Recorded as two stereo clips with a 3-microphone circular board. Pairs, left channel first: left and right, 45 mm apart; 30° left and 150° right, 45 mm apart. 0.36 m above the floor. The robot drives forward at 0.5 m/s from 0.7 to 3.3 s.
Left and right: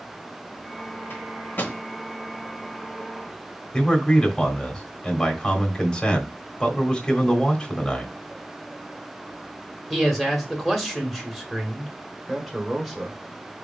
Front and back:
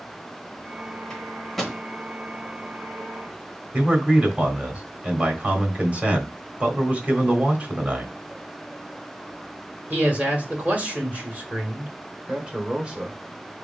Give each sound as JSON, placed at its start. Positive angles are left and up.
{"t": 1.1, "sound": "a microwave", "azimuth_deg": 95, "distance_m": 1.1}
{"t": 3.7, "sound": "a man speaking", "azimuth_deg": 160, "distance_m": 1.3}
{"t": 9.9, "sound": "a man speaking", "azimuth_deg": -175, "distance_m": 1.6}
{"t": 12.3, "sound": "a man speaking", "azimuth_deg": -170, "distance_m": 0.9}